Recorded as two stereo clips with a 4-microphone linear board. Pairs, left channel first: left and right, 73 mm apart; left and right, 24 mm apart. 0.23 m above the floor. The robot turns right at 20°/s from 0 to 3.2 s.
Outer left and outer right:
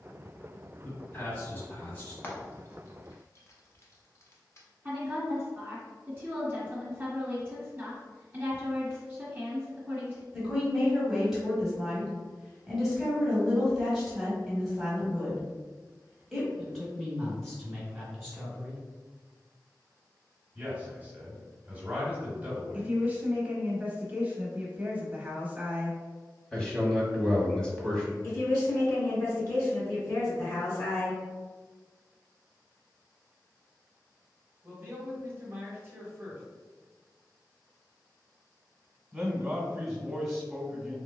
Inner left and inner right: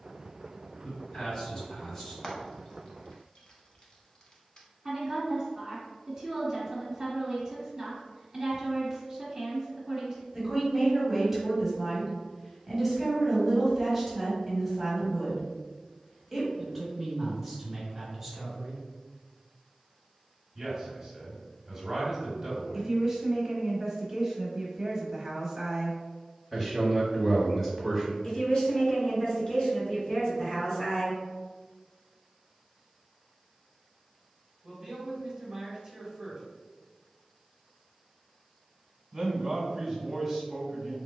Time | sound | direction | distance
0.8 | a man speaking | 30° left (ahead or behind) | 1.3 m
2.2 | frying | 25° left (ahead or behind) | 0.9 m
4.8 | a woman speaking | 30° right (ahead or behind) | 1.5 m
10.3 | a woman speaking | 5° right (ahead or behind) | 1.4 m
16.6 | a man speaking | centre (ahead or behind) | 1.6 m
20.6 | a man speaking | 20° right (ahead or behind) | 1.3 m
22.7 | a woman speaking | 20° right (ahead or behind) | 1.0 m
26.5 | a man speaking | 10° left (ahead or behind) | 1.2 m
28.2 | a woman speaking | 40° left (ahead or behind) | 1.8 m
34.6 | a man speaking | 30° right (ahead or behind) | 1.6 m
39.1 | a man speaking | 10° right (ahead or behind) | 1.6 m